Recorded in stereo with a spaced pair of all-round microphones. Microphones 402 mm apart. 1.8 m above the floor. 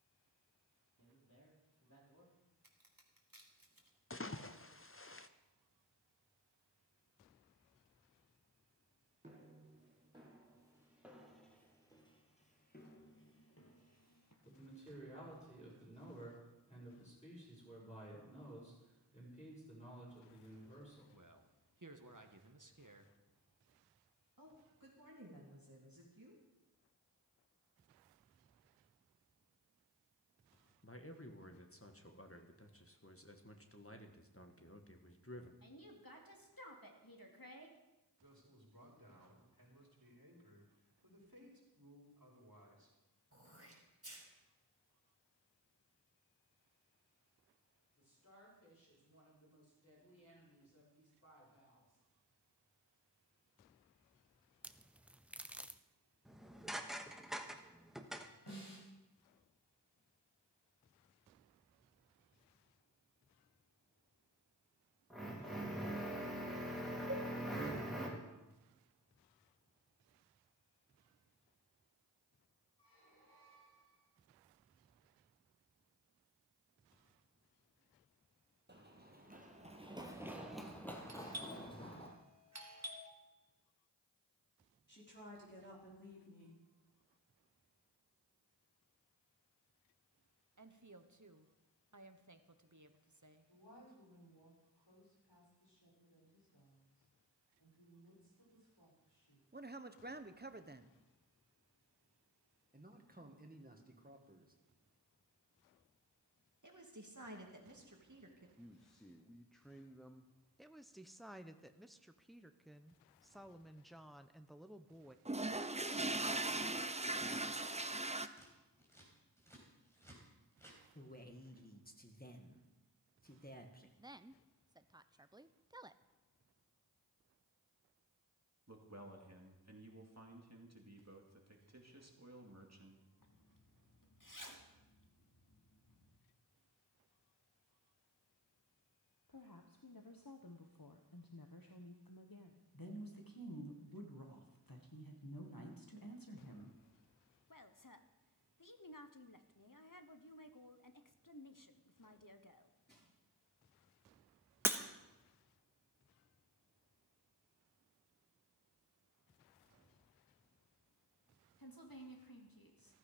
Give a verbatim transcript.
Materiality of the knower and of the species whereby it knows impedes the knowledge of the universal. Well, here's where I give him a scare. Oh, good morning, mademoiselle. Is it you? By every word that Sancho uttered, the Duchess was as much delighted as Don Quixote was driven. And you've got to stop it, Peter Craig. The vessel was brought down and was to be anchored, but the fates ruled otherwise. The starfish is one of the most deadly enemies of these bivalves. She tried to get up and leave me. And feel, too. I am thankful to be able to say. The wise woman walked close past the shepherd and his dogs, and through the midst of his flock of sheep. Wonder how much ground we covered then. And not come any nasty croppers. It was decided that Mister Peterkin... You see, we trained them... It was decided that Mister Peterkin, Solomon John, and the little boy... The way leads to them, to their place. Then, said Tot sharply, tell it. Look well at him, and you will find him to be both a fictitious oil merchant Perhaps we never saw them before, and never shall meet them again. Then was the king wood wroth that he had no knights to answer him. Well, sir, the evening after you left me, I had what you may call an explanation with my dear girl. Pennsylvania cream cheese.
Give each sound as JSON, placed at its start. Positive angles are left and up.
{"t": 1.0, "sound": "a man speaking", "side_deg": 50, "distance_m": 4.5}
{"t": 2.6, "sound": "a crack", "side_deg": -55, "distance_m": 2.0}
{"t": 4.1, "sound": "a splash", "side_deg": 30, "distance_m": 0.7}
{"t": 9.2, "sound": "footsteps", "side_deg": -15, "distance_m": 4.0}
{"t": 14.4, "sound": "a man speaking", "side_deg": 15, "distance_m": 6.0}
{"t": 21.1, "sound": "a man speaking", "side_deg": -50, "distance_m": 1.5}
{"t": 24.4, "sound": "a woman speaking", "side_deg": -60, "distance_m": 3.0}
{"t": 30.8, "sound": "a man speaking", "side_deg": 35, "distance_m": 1.5}
{"t": 35.6, "sound": "a woman speaking", "side_deg": 55, "distance_m": 2.5}
{"t": 38.2, "sound": "a man speaking", "side_deg": -60, "distance_m": 4.5}
{"t": 43.3, "sound": "throat clearing", "side_deg": -35, "distance_m": 5.0}
{"t": 48.0, "sound": "a woman speaking", "side_deg": 35, "distance_m": 8.5}
{"t": 54.6, "sound": "a crack", "side_deg": -5, "distance_m": 0.5}
{"t": 56.2, "sound": "dishes clattering", "side_deg": 0, "distance_m": 1.1}
{"t": 58.5, "sound": "a snare drum", "side_deg": 85, "distance_m": 9.5}
{"t": 65.1, "sound": "a drill", "side_deg": 0, "distance_m": 3.0}
{"t": 67.1, "sound": "a cowbell", "side_deg": -30, "distance_m": 3.0}
{"t": 72.8, "sound": "a squeak", "side_deg": 80, "distance_m": 9.0}
{"t": 78.7, "sound": "running footsteps", "side_deg": -25, "distance_m": 2.5}
{"t": 81.1, "sound": "a doorbell", "side_deg": -40, "distance_m": 1.6}
{"t": 84.9, "sound": "a woman speaking", "side_deg": 25, "distance_m": 4.5}
{"t": 90.6, "sound": "a woman speaking", "side_deg": -45, "distance_m": 1.2}
{"t": 93.5, "sound": "a woman speaking", "side_deg": 85, "distance_m": 6.5}
{"t": 99.5, "sound": "a man speaking", "side_deg": -25, "distance_m": 0.8}
{"t": 102.7, "sound": "a man speaking", "side_deg": -20, "distance_m": 1.8}
{"t": 106.6, "sound": "a woman speaking", "side_deg": -45, "distance_m": 2.5}
{"t": 108.6, "sound": "a man speaking", "side_deg": 0, "distance_m": 0.9}
{"t": 110.6, "sound": "a woman speaking", "side_deg": 0, "distance_m": 0.7}
{"t": 115.2, "sound": "a toilet flushing", "side_deg": -15, "distance_m": 0.6}
{"t": 118.4, "sound": "scissors", "side_deg": 5, "distance_m": 3.5}
{"t": 121.0, "sound": "a man speaking", "side_deg": 20, "distance_m": 1.7}
{"t": 124.0, "sound": "a woman speaking", "side_deg": -10, "distance_m": 0.5}
{"t": 128.7, "sound": "a man speaking", "side_deg": -40, "distance_m": 2.5}
{"t": 133.2, "sound": "a zipper", "side_deg": 50, "distance_m": 1.8}
{"t": 139.3, "sound": "a woman speaking", "side_deg": 55, "distance_m": 1.0}
{"t": 142.7, "sound": "a woman speaking", "side_deg": 55, "distance_m": 2.0}
{"t": 147.5, "sound": "a woman speaking", "side_deg": 50, "distance_m": 1.0}
{"t": 152.9, "sound": "crushing", "side_deg": 25, "distance_m": 9.0}
{"t": 154.7, "sound": "breaking glass", "side_deg": -5, "distance_m": 1.0}
{"t": 161.6, "sound": "a woman speaking", "side_deg": 60, "distance_m": 2.5}